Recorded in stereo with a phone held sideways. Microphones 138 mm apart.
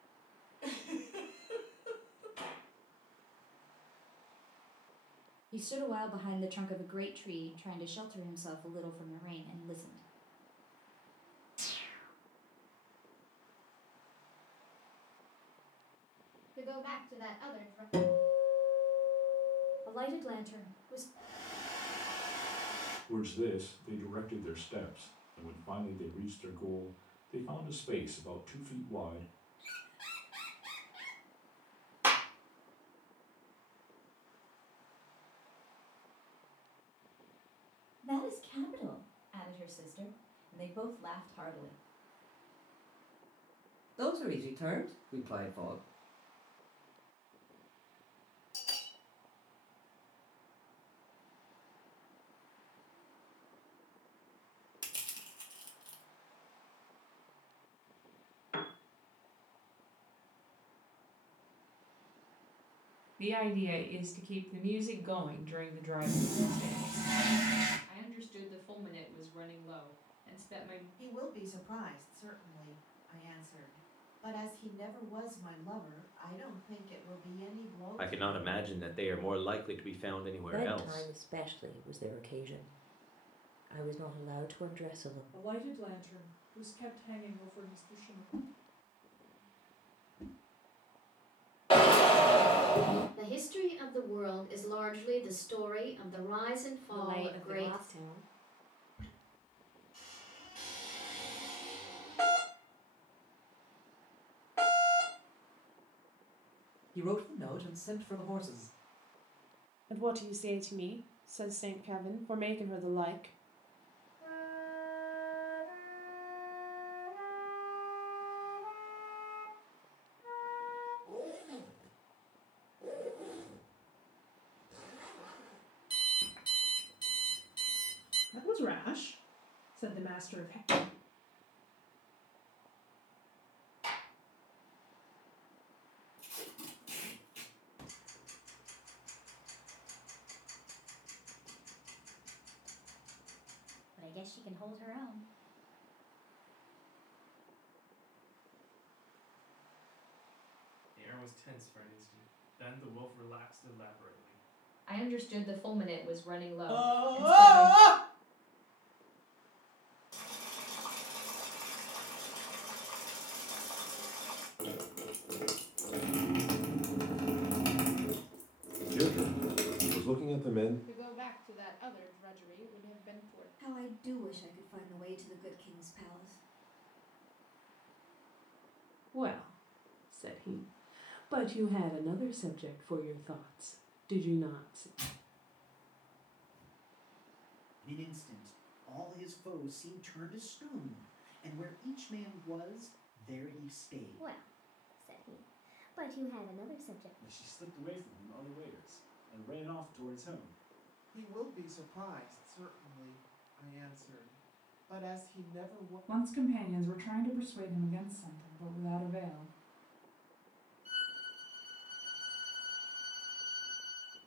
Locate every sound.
0.6 s a giggle: 75° left (ahead or behind), 1.6 m
2.4 s a gunshot: 55° left (ahead or behind), 2.5 m
5.5 s a woman speaking: 30° right (ahead or behind), 0.8 m
11.6 s a whoosh: 55° right (ahead or behind), 1.2 m
16.6 s a woman speaking: 30° right (ahead or behind), 1.4 m
17.9 s a guitar: 50° left (ahead or behind), 1.4 m
19.9 s a woman speaking: 20° left (ahead or behind), 0.8 m
21.2 s a hair dryer: 30° left (ahead or behind), 2.5 m
23.1 s a man speaking: 55° left (ahead or behind), 2.0 m
29.6 s a squeak: 35° left (ahead or behind), 1.2 m
32.0 s a gunshot: 15° right (ahead or behind), 0.5 m
38.0 s a woman speaking: 5° left (ahead or behind), 1.3 m
44.0 s a man speaking: 25° right (ahead or behind), 0.7 m
48.5 s a bell: 15° left (ahead or behind), 1.0 m
54.8 s crushing: 30° right (ahead or behind), 0.7 m
58.5 s a piano: 85° left, 0.6 m
63.2 s a woman speaking: 65° right (ahead or behind), 0.8 m
66.0 s a toilet flushing: 25° right (ahead or behind), 0.9 m
67.9 s a woman speaking: 50° right (ahead or behind), 1.9 m
71.0 s a woman speaking: 45° left (ahead or behind), 2.5 m
78.0 s a man speaking: 5° left (ahead or behind), 0.6 m
80.4 s a woman speaking: 65° right (ahead or behind), 0.5 m
85.3 s a woman speaking: 30° left (ahead or behind), 2.5 m
88.3 s a whoosh: 20° left (ahead or behind), 0.8 m
91.7 s a drill: 40° left (ahead or behind), 0.9 m
93.2 s a woman speaking: 65° left (ahead or behind), 2 m
96.9 s a woman speaking: 50° right (ahead or behind), 0.6 m
99.0 s a squeak: 70° left (ahead or behind), 2.5 m
102.2 s a doorbell: 15° left (ahead or behind), 1.0 m
107.0 s a man speaking: 20° left (ahead or behind), 1.0 m
109.9 s a woman speaking: 50° right (ahead or behind), 0.5 m
114.2 s a flute: centre (ahead or behind), 1.3 m
121.1 s a zipper: 10° right (ahead or behind), 0.6 m
125.9 s an alarm clock: 30° left (ahead or behind), 0.6 m
128.3 s a woman speaking: 65° left (ahead or behind), 0.8 m
130.7 s a door slam: 45° right (ahead or behind), 0.8 m
133.8 s a gunshot: 40° right (ahead or behind), 1.6 m
136.2 s tape being pulled: 55° left (ahead or behind), 1.6 m
137.8 s ticking: 50° left (ahead or behind), 1.9 m
144.0 s a woman speaking: 20° right (ahead or behind), 0.8 m
151.0 s a man speaking: 70° left (ahead or behind), 1.7 m
154.9 s a woman speaking: 10° right (ahead or behind), 1.6 m
156.7 s a scream: 40° right (ahead or behind), 0.8 m
160.1 s boiling: 25° left (ahead or behind), 0.8 m
164.6 s dripping: 30° left (ahead or behind), 0.8 m
168.9 s a man speaking: 5° right (ahead or behind), 0.8 m
170.9 s a woman speaking: 55° left (ahead or behind), 0.8 m
173.6 s a woman speaking: 5° right (ahead or behind), 1.6 m
179.1 s a woman speaking: 30° right (ahead or behind), 0.7 m
185.0 s tearing paper: 30° left (ahead or behind), 1.8 m
187.8 s a man speaking: 10° right (ahead or behind), 1.9 m
194.2 s a woman speaking: 20° right (ahead or behind), 0.7 m
197.2 s a man speaking: 20° left (ahead or behind), 1.5 m
201.1 s a woman speaking: 20° right (ahead or behind), 1.1 m
206.1 s a woman speaking: 55° right (ahead or behind), 2 m
210.8 s a violin: 50° right (ahead or behind), 1.4 m